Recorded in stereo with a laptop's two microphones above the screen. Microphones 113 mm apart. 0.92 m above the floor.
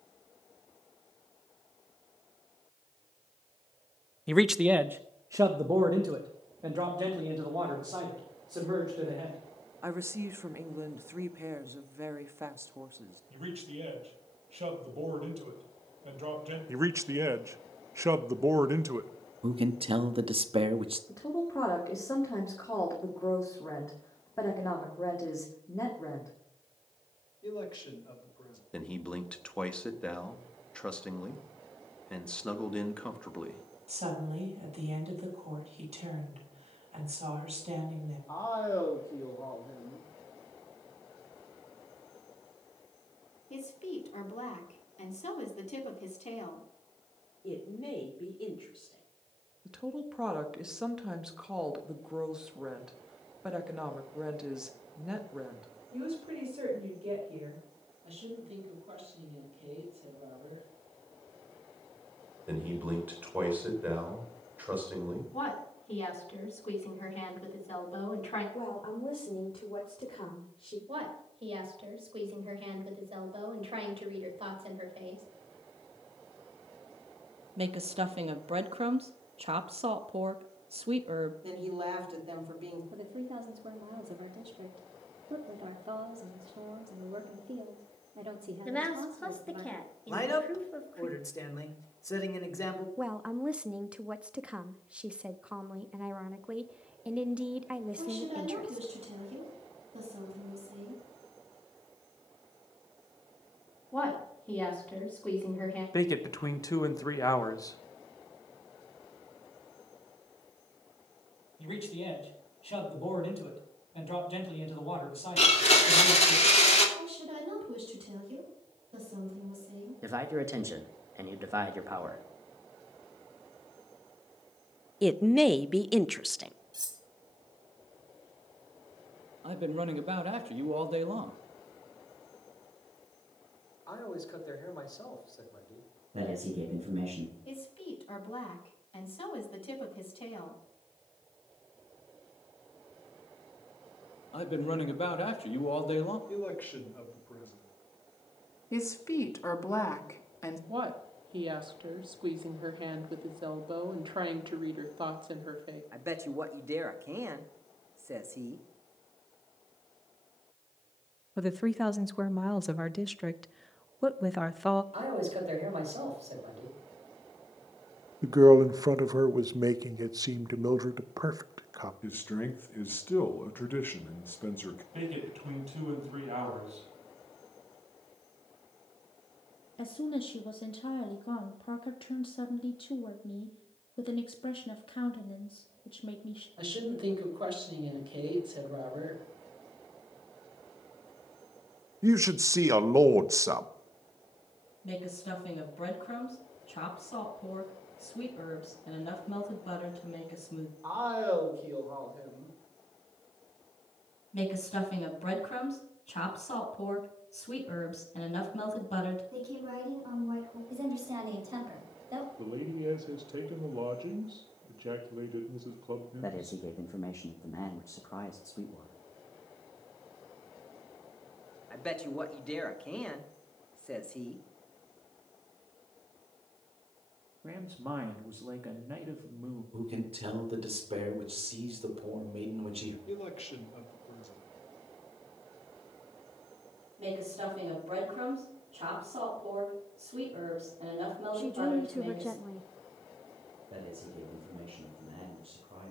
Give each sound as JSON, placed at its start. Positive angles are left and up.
{"t": 4.3, "sound": "a man speaking", "side_deg": 5, "distance_m": 0.5}
{"t": 9.8, "sound": "a woman speaking", "side_deg": -20, "distance_m": 1.1}
{"t": 13.3, "sound": "a man speaking", "side_deg": -70, "distance_m": 4.0}
{"t": 16.7, "sound": "a man speaking", "side_deg": -25, "distance_m": 0.7}
{"t": 19.4, "sound": "a man speaking", "side_deg": -55, "distance_m": 1.1}
{"t": 21.1, "sound": "a woman speaking", "side_deg": 25, "distance_m": 2.0}
{"t": 27.4, "sound": "a man speaking", "side_deg": 40, "distance_m": 4.5}
{"t": 28.7, "sound": "a man speaking", "side_deg": 10, "distance_m": 1.0}
{"t": 33.9, "sound": "a woman speaking", "side_deg": -70, "distance_m": 6.0}
{"t": 38.3, "sound": "a man speaking", "side_deg": 25, "distance_m": 1.5}
{"t": 43.5, "sound": "a woman speaking", "side_deg": 85, "distance_m": 2.0}
{"t": 47.4, "sound": "a woman speaking", "side_deg": 50, "distance_m": 3.0}
{"t": 49.6, "sound": "a woman speaking", "side_deg": -5, "distance_m": 1.2}
{"t": 55.9, "sound": "a woman speaking", "side_deg": -60, "distance_m": 4.5}
{"t": 58.0, "sound": "a woman speaking", "side_deg": -65, "distance_m": 6.5}
{"t": 62.5, "sound": "a man speaking", "side_deg": -15, "distance_m": 3.5}
{"t": 65.3, "sound": "a woman speaking", "side_deg": 70, "distance_m": 6.5}
{"t": 68.5, "sound": "a woman speaking", "side_deg": 55, "distance_m": 3.0}
{"t": 70.9, "sound": "a woman speaking", "side_deg": -55, "distance_m": 4.0}
{"t": 77.6, "sound": "a woman speaking", "side_deg": -65, "distance_m": 0.8}
{"t": 81.4, "sound": "a woman speaking", "side_deg": -55, "distance_m": 3.0}
{"t": 82.9, "sound": "a woman speaking", "side_deg": -60, "distance_m": 1.7}
{"t": 88.7, "sound": "a woman speaking", "side_deg": 10, "distance_m": 1.6}
{"t": 90.1, "sound": "a man speaking", "side_deg": 30, "distance_m": 3.0}
{"t": 93.0, "sound": "a woman speaking", "side_deg": -10, "distance_m": 0.9}
{"t": 98.0, "sound": "a woman speaking", "side_deg": -65, "distance_m": 7.0}
{"t": 103.9, "sound": "a woman speaking", "side_deg": 10, "distance_m": 2.5}
{"t": 105.9, "sound": "a man speaking", "side_deg": 30, "distance_m": 1.0}
{"t": 111.6, "sound": "a man speaking", "side_deg": 65, "distance_m": 3.5}
{"t": 115.4, "sound": "a blender", "side_deg": 70, "distance_m": 2.5}
{"t": 117.0, "sound": "a woman speaking", "side_deg": -55, "distance_m": 6.5}
{"t": 120.0, "sound": "a man speaking", "side_deg": -25, "distance_m": 1.3}
{"t": 125.0, "sound": "a woman speaking", "side_deg": 0, "distance_m": 0.5}
{"t": 126.7, "sound": "cutlery clinking", "side_deg": -40, "distance_m": 2.0}
{"t": 129.4, "sound": "a man speaking", "side_deg": -65, "distance_m": 1.0}
{"t": 133.9, "sound": "a man speaking", "side_deg": 35, "distance_m": 4.0}
{"t": 136.1, "sound": "a man speaking", "side_deg": -70, "distance_m": 8.5}
{"t": 137.4, "sound": "a woman speaking", "side_deg": 55, "distance_m": 5.0}
{"t": 144.3, "sound": "a man speaking", "side_deg": 65, "distance_m": 1.7}
{"t": 146.3, "sound": "a man speaking", "side_deg": 15, "distance_m": 2.5}
{"t": 148.7, "sound": "a woman speaking", "side_deg": 25, "distance_m": 1.9}
{"t": 150.7, "sound": "a woman speaking", "side_deg": -45, "distance_m": 2.0}
{"t": 155.9, "sound": "a man speaking", "side_deg": -25, "distance_m": 1.5}
{"t": 161.4, "sound": "a woman speaking", "side_deg": 0, "distance_m": 0.6}
{"t": 164.9, "sound": "a man speaking", "side_deg": -75, "distance_m": 4.5}
{"t": 168.2, "sound": "a man speaking", "side_deg": -35, "distance_m": 0.7}
{"t": 172.0, "sound": "a man speaking", "side_deg": 20, "distance_m": 0.9}
{"t": 174.9, "sound": "a man speaking", "side_deg": -75, "distance_m": 7.5}
{"t": 179.8, "sound": "a woman speaking", "side_deg": 50, "distance_m": 1.4}
{"t": 186.6, "sound": "a woman speaking", "side_deg": -45, "distance_m": 3.5}
{"t": 192.0, "sound": "a man speaking", "side_deg": -25, "distance_m": 0.6}
{"t": 194.8, "sound": "a woman speaking", "side_deg": 65, "distance_m": 6.0}
{"t": 200.8, "sound": "a man speaking", "side_deg": -20, "distance_m": 3.0}
{"t": 204.3, "sound": "a woman speaking", "side_deg": 85, "distance_m": 6.0}
{"t": 209.3, "sound": "a woman speaking", "side_deg": -35, "distance_m": 6.5}
{"t": 210.7, "sound": "a woman speaking", "side_deg": -30, "distance_m": 4.5}
{"t": 212.4, "sound": "a man speaking", "side_deg": -45, "distance_m": 1.7}
{"t": 216.2, "sound": "a man speaking", "side_deg": 25, "distance_m": 0.8}
{"t": 221.7, "sound": "a man speaking", "side_deg": 10, "distance_m": 2.0}
{"t": 227.4, "sound": "a man speaking", "side_deg": -20, "distance_m": 1.1}
{"t": 229.7, "sound": "a man speaking", "side_deg": -60, "distance_m": 3.5}
{"t": 233.1, "sound": "a man speaking", "side_deg": 70, "distance_m": 3.0}
{"t": 237.0, "sound": "a woman speaking", "side_deg": -65, "distance_m": 8.0}
{"t": 241.3, "sound": "a woman speaking", "side_deg": 5, "distance_m": 0.9}
{"t": 243.7, "sound": "a man speaking", "side_deg": -50, "distance_m": 4.0}